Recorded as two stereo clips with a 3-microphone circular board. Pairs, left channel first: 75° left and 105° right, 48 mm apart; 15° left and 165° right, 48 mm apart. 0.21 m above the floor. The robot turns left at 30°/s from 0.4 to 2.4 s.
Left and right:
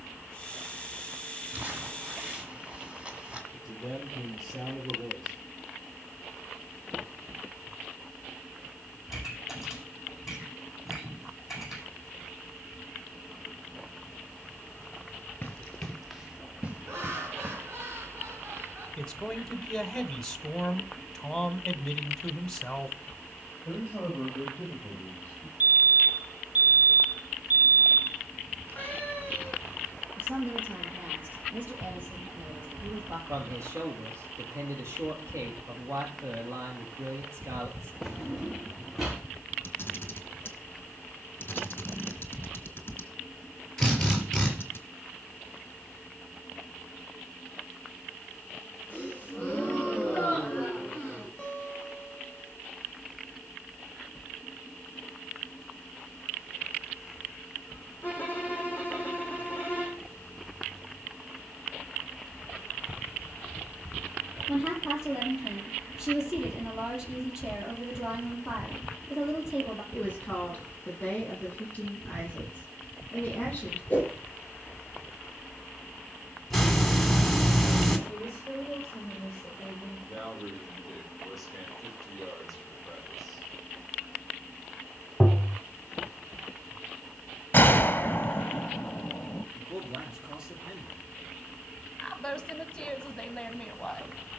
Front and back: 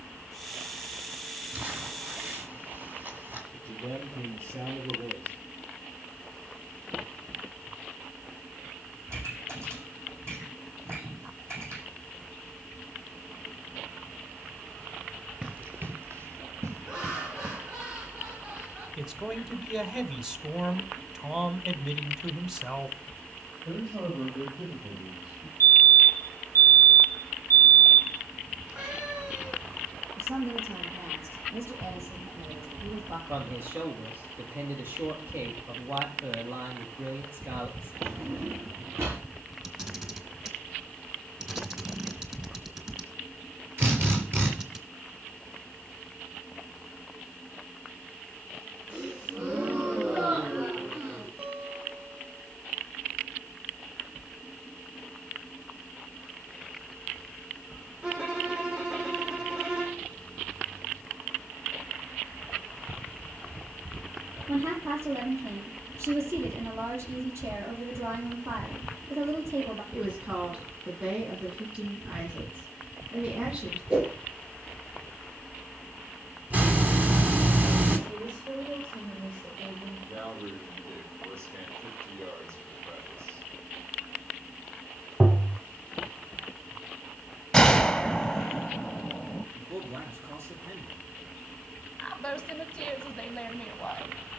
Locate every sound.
1.5 s crumpling: 130° right, 1.9 m; by 3.4 s 155° right, 1.9 m
3.5 s a man speaking: 165° left, 4.5 m
9.1 s a pop: 170° left, 8 m
15.4 s running footsteps: 135° left, 1.8 m; by 17.6 s 145° right, 3 m
16.9 s laughter: 105° right, 3.5 m
19.0 s a man speaking: 135° left, 1.1 m
23.6 s a man speaking: 150° left, 6 m
25.6 s a fire alarm: 165° right, 3.5 m
28.7 s a cat meowing: 135° left, 4 m
30.2 s a woman speaking: 155° right, 5 m
33.3 s a man speaking: 125° right, 4.5 m
38.0 s a drawer: 170° left, 7 m
39.6 s a camera shutter: 115° left, 1.2 m
43.8 s a drill: 155° left, 4.5 m
48.9 s a gasp: 135° left, 8 m
51.4 s a guitar: 140° left, 3.5 m
58.0 s a violin: 125° left, 4.5 m
64.5 s a woman speaking: straight behind, 4.5 m
69.9 s a woman speaking: 140° left, 8.5 m
73.9 s a whoosh: 130° left, 7 m
76.5 s a hiss: 160° left, 1.7 m
78.1 s a woman speaking: 150° left, 7.5 m
80.1 s a man speaking: 165° left, 8.5 m
85.2 s tapping: 130° left, 0.7 m
87.5 s a gunshot: 90° left, 0.8 m
89.5 s a man speaking: 175° right, 4 m
92.0 s a woman speaking: 35° left, 1.0 m